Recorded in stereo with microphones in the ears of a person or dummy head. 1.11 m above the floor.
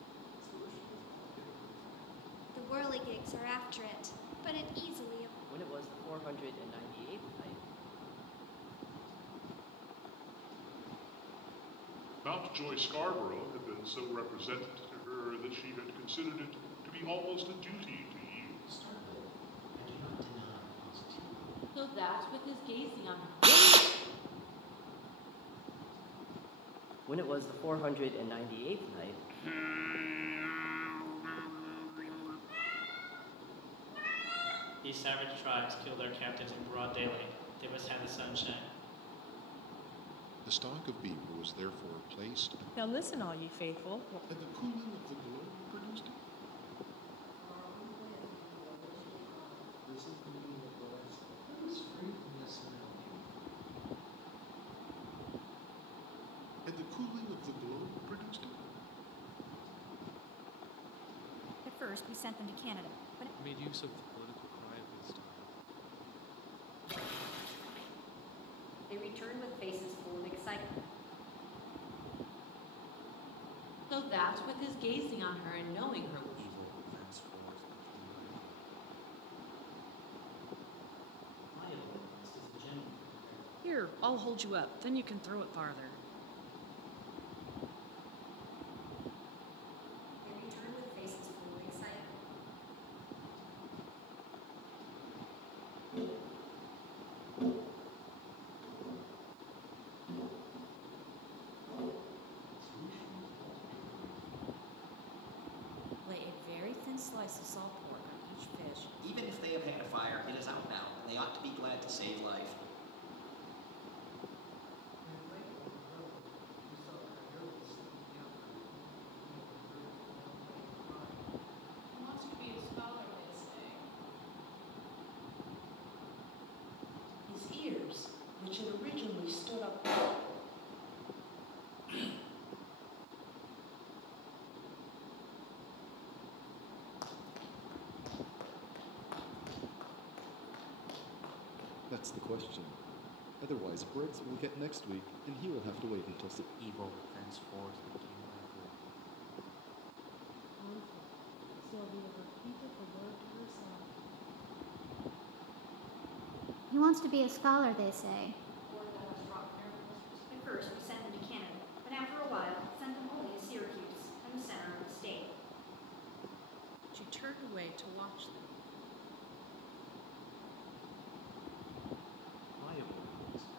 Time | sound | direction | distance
0.4 | a man speaking | 60° left (ahead or behind) | 3.5 m
2.5 | a woman speaking | 50° left (ahead or behind) | 1.7 m
5.5 | a man speaking | 5° left (ahead or behind) | 1.3 m
12.2 | a man speaking | 5° right (ahead or behind) | 2.5 m
18.7 | a man speaking | 25° right (ahead or behind) | 9.5 m
21.8 | a woman speaking | 30° left (ahead or behind) | 2.0 m
23.4 | a drill | 30° right (ahead or behind) | 0.8 m
27.1 | a man speaking | 10° left (ahead or behind) | 1.1 m
29.3 | singing | 5° left (ahead or behind) | 1.1 m
32.5 | a cat meowing | 5° left (ahead or behind) | 4 m
34.8 | a man speaking | 35° right (ahead or behind) | 3 m
40.5 | a man speaking | 35° right (ahead or behind) | 0.6 m
42.8 | a woman speaking | 15° left (ahead or behind) | 0.8 m
44.3 | a man speaking | 25° right (ahead or behind) | 1.3 m
47.4 | a woman speaking | 20° right (ahead or behind) | 4.5 m
49.9 | a man speaking | 25° left (ahead or behind) | 2 m
51.5 | a woman speaking | 35° right (ahead or behind) | 5.5 m
56.7 | a man speaking | 60° right (ahead or behind) | 2 m
61.6 | a woman speaking | 10° right (ahead or behind) | 0.7 m
63.4 | a man speaking | 55° left (ahead or behind) | 1.0 m
66.9 | an explosion | 15° left (ahead or behind) | 9 m
68.9 | a woman speaking | 5° left (ahead or behind) | 2.5 m
73.9 | a woman speaking | 55° left (ahead or behind) | 2.5 m
76.4 | a man speaking | 80° right | 1.7 m
81.5 | a man speaking | 50° left (ahead or behind) | 3.5 m
83.6 | a woman speaking | 45° right (ahead or behind) | 0.5 m
90.2 | a woman speaking | 55° right (ahead or behind) | 4 m
95.9 | tapping | centre (ahead or behind) | 6.5 m
102.5 | a man speaking | 5° right (ahead or behind) | 8.5 m
106.1 | a woman speaking | 55° right (ahead or behind) | 1.2 m
109.0 | a man speaking | 75° right (ahead or behind) | 3 m
115.0 | a woman speaking | 5° right (ahead or behind) | 7.5 m
121.9 | a woman speaking | 10° right (ahead or behind) | 7 m
127.3 | a woman speaking | 5° right (ahead or behind) | 5 m
129.8 | a pop | centre (ahead or behind) | 6 m
131.9 | throat clearing | 35° left (ahead or behind) | 6 m
137.0 | running footsteps | 50° left (ahead or behind) | 2.5 m
141.9 | a man speaking | 30° right (ahead or behind) | 0.7 m
146.6 | a man speaking | centre (ahead or behind) | 0.9 m
150.6 | a woman speaking | 30° left (ahead or behind) | 1.1 m
156.7 | a woman speaking | 65° right (ahead or behind) | 0.5 m
158.7 | a woman speaking | centre (ahead or behind) | 8 m
160.3 | a woman speaking | centre (ahead or behind) | 4 m
166.9 | a woman speaking | 50° right (ahead or behind) | 0.8 m
172.6 | a man speaking | 75° left (ahead or behind) | 1.1 m